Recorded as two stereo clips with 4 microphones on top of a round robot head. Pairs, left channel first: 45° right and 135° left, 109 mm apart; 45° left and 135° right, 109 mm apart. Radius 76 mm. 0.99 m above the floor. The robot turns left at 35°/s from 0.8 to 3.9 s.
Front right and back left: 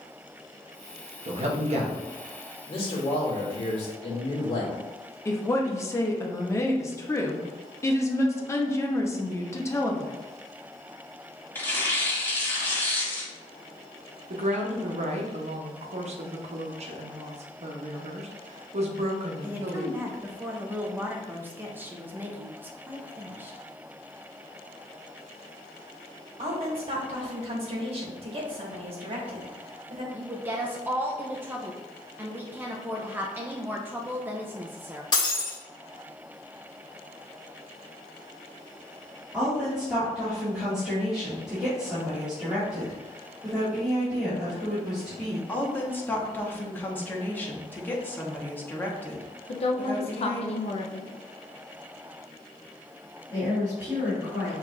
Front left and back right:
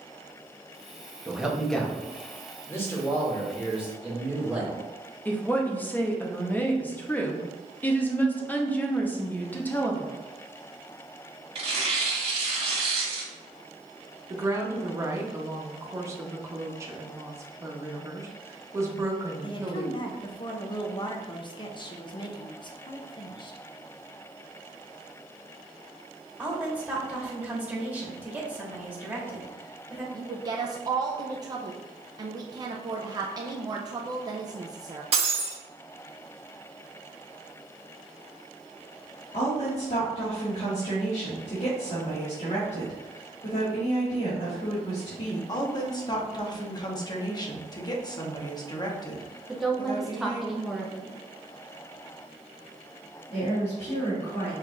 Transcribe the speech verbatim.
Go help me out. Mister Waller appears in a new light. If what you say of Omega is true, it is most ungenerous in you to tell of it. The ground to the right, along the course of the Coach and Ross rivers, was broken. He had come back before the little watercolor sketch she was making was quite finished. All men stopped off in consternation to get somebody as directed. That you would get us all into trouble, and we can't afford to have any more trouble than is necessary. All men stopped off in consternation to get somebody as directed, without any idea of who it was to be. All men stopped off in consternation to get somebody as directed. But don't let us talk anymore. The air was pure and quiet.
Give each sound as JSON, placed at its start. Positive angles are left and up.
{"t": 1.2, "sound": "a man speaking", "azimuth_deg": 145, "distance_m": 1.2}
{"t": 2.7, "sound": "a man speaking", "azimuth_deg": -20, "distance_m": 1.9}
{"t": 5.2, "sound": "a woman speaking", "azimuth_deg": -15, "distance_m": 0.8}
{"t": 11.6, "sound": "tearing paper", "azimuth_deg": -115, "distance_m": 1.8}
{"t": 14.3, "sound": "a woman speaking", "azimuth_deg": 160, "distance_m": 0.9}
{"t": 19.4, "sound": "a woman speaking", "azimuth_deg": 70, "distance_m": 0.7}
{"t": 26.4, "sound": "a woman speaking", "azimuth_deg": 145, "distance_m": 1.3}
{"t": 30.1, "sound": "a woman speaking", "azimuth_deg": -165, "distance_m": 0.6}
{"t": 35.1, "sound": "breaking glass", "azimuth_deg": -100, "distance_m": 1.5}
{"t": 39.3, "sound": "a woman speaking", "azimuth_deg": 50, "distance_m": 1.8}
{"t": 45.5, "sound": "a woman speaking", "azimuth_deg": 20, "distance_m": 1.0}
{"t": 49.5, "sound": "a woman speaking", "azimuth_deg": -50, "distance_m": 0.6}
{"t": 53.3, "sound": "a woman speaking", "azimuth_deg": 70, "distance_m": 2.0}